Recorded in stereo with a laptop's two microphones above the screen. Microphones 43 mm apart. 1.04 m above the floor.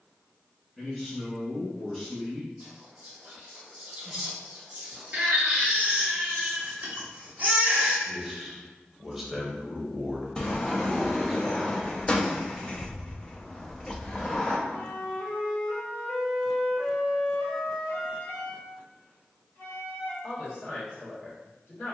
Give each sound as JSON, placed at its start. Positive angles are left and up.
{"t": 0.8, "sound": "a man speaking", "side_deg": 0, "distance_m": 1.0}
{"t": 2.6, "sound": "whispering", "side_deg": -30, "distance_m": 0.7}
{"t": 5.1, "sound": "a baby crying", "side_deg": -40, "distance_m": 0.7}
{"t": 8.1, "sound": "a man speaking", "side_deg": -5, "distance_m": 1.0}
{"t": 10.4, "sound": "a sliding door", "side_deg": 20, "distance_m": 0.5}
{"t": 14.7, "sound": "a flute", "side_deg": 55, "distance_m": 1.1}
{"t": 20.2, "sound": "a woman speaking", "side_deg": 45, "distance_m": 1.5}